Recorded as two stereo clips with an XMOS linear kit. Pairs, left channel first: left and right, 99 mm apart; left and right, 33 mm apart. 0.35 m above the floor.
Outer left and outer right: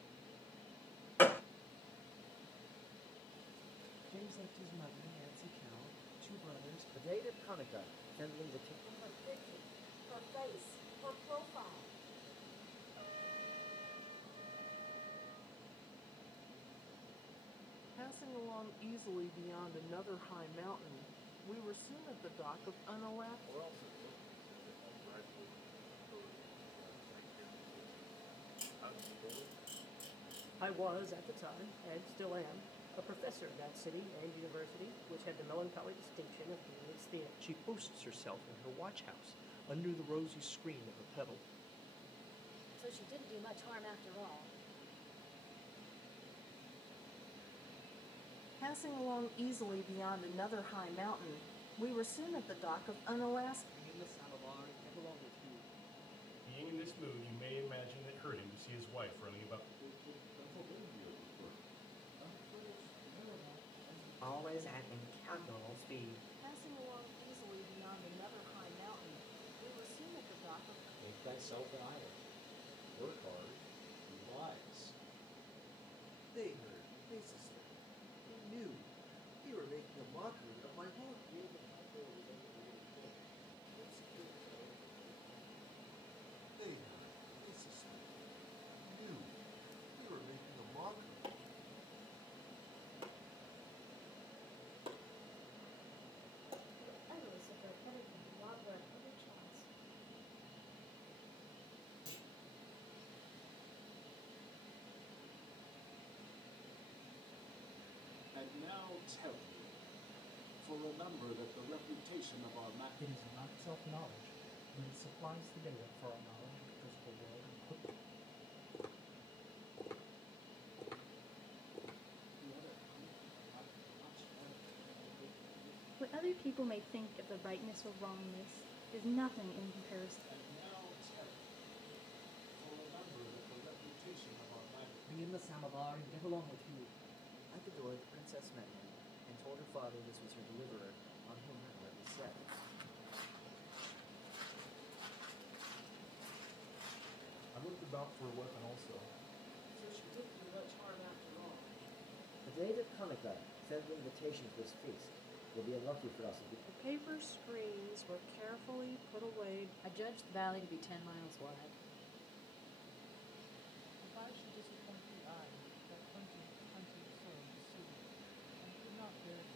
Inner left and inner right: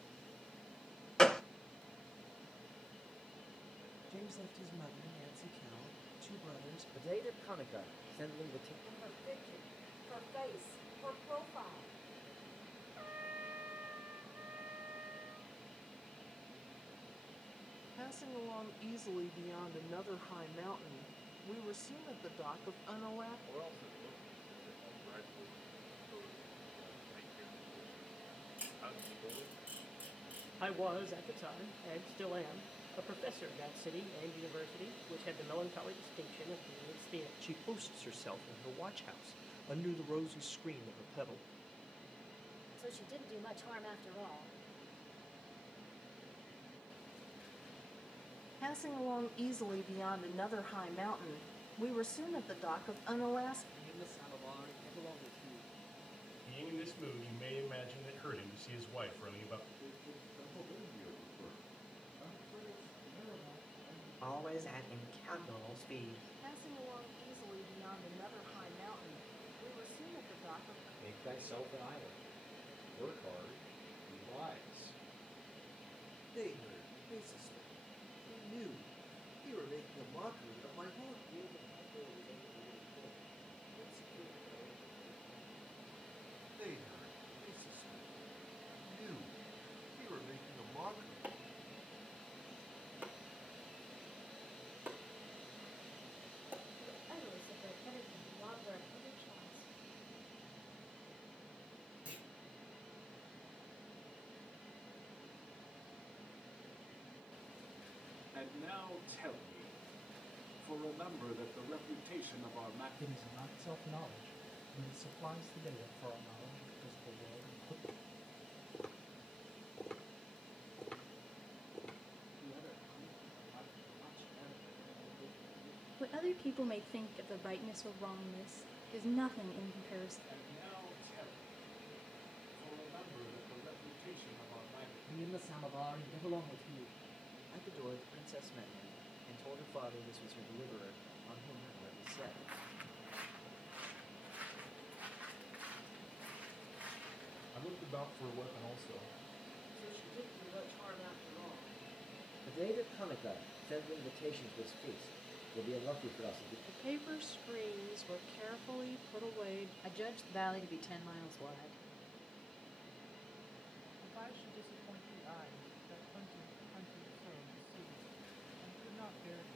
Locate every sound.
1.2 s a gunshot: 20° left (ahead or behind), 1.0 m
4.1 s a woman speaking: 10° right (ahead or behind), 2.5 m
7.0 s a man speaking: 15° right (ahead or behind), 0.9 m
8.8 s a woman speaking: 25° right (ahead or behind), 8 m
13.0 s a trumpet: 70° right (ahead or behind), 1.1 m
18.0 s a woman speaking: 15° left (ahead or behind), 0.8 m
23.5 s a man speaking: 45° right (ahead or behind), 1.8 m
28.6 s a camera shutter: 60° right (ahead or behind), 7 m
30.6 s a man speaking: 30° right (ahead or behind), 1.4 m
37.4 s a man speaking: 5° right (ahead or behind), 0.9 m
42.8 s a woman speaking: 10° right (ahead or behind), 1.5 m
48.6 s a woman speaking: 25° left (ahead or behind), 1.7 m
53.7 s a man speaking: 10° right (ahead or behind), 3.5 m
56.5 s a man speaking: 25° left (ahead or behind), 4.5 m
59.7 s a man speaking: 60° right (ahead or behind), 3.5 m
64.2 s a man speaking: 25° left (ahead or behind), 2 m
66.4 s a woman speaking: 40° right (ahead or behind), 1.5 m
71.0 s a man speaking: 45° right (ahead or behind), 5.5 m
76.3 s a man speaking: 5° right (ahead or behind), 5.5 m
81.2 s a man speaking: 5° right (ahead or behind), 6 m
86.6 s a man speaking: 65° right (ahead or behind), 2.5 m
91.2 s chopping: 70° right (ahead or behind), 3.5 m
96.8 s a woman speaking: 45° right (ahead or behind), 7 m
102.0 s a clunk: 40° right (ahead or behind), 6.5 m
108.3 s a man speaking: 60° right (ahead or behind), 3.5 m
113.0 s a man speaking: 20° right (ahead or behind), 1.7 m
117.8 s tapping: 25° left (ahead or behind), 3 m
122.4 s a woman speaking: 55° right (ahead or behind), 6.5 m
126.0 s a woman speaking: 10° right (ahead or behind), 0.9 m
130.3 s a man speaking: 60° right (ahead or behind), 7.5 m
135.1 s a man speaking: 5° right (ahead or behind), 2.0 m
137.5 s a man speaking: 25° right (ahead or behind), 1.4 m
142.1 s footsteps: 45° right (ahead or behind), 0.7 m; by 147.4 s 55° right (ahead or behind), 7 m
147.5 s a man speaking: 35° left (ahead or behind), 5 m
149.8 s a woman speaking: 55° right (ahead or behind), 7 m
152.5 s a man speaking: 35° left (ahead or behind), 4 m
156.7 s a woman speaking: 25° right (ahead or behind), 1.0 m
159.8 s a woman speaking: 25° left (ahead or behind), 1.2 m
164.0 s a woman speaking: 50° right (ahead or behind), 2 m